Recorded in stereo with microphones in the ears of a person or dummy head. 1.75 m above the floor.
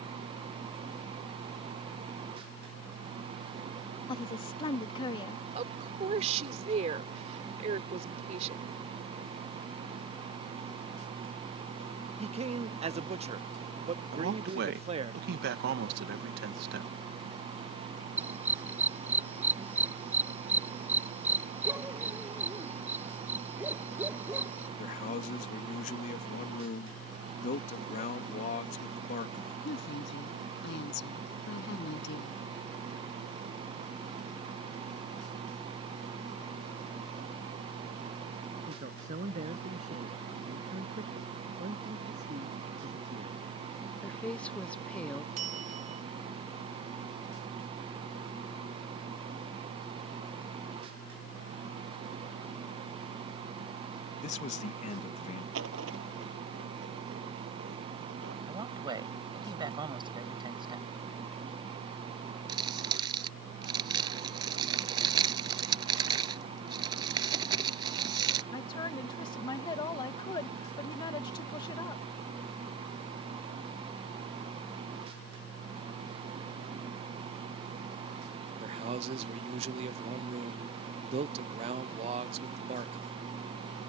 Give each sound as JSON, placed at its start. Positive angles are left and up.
{"t": 4.1, "sound": "a woman speaking", "side_deg": 25}
{"t": 5.5, "sound": "a woman speaking", "side_deg": -35}
{"t": 12.2, "sound": "a man speaking", "side_deg": -35}
{"t": 14.1, "sound": "a man speaking", "side_deg": -65}
{"t": 18.2, "sound": "a dog barking", "side_deg": -10}
{"t": 24.8, "sound": "a man speaking", "side_deg": 40}
{"t": 29.6, "sound": "a woman speaking", "side_deg": 75}
{"t": 38.7, "sound": "a man speaking", "side_deg": -45}
{"t": 44.0, "sound": "a woman speaking", "side_deg": 5}
{"t": 45.4, "sound": "a bell", "side_deg": -45}
{"t": 54.2, "sound": "a man speaking", "side_deg": 35}
{"t": 55.5, "sound": "a dropped coin", "side_deg": -85}
{"t": 58.5, "sound": "a man speaking", "side_deg": -30}
{"t": 62.5, "sound": "crumpling", "side_deg": -25}
{"t": 68.5, "sound": "a woman speaking", "side_deg": 20}
{"t": 78.6, "sound": "a man speaking", "side_deg": -35}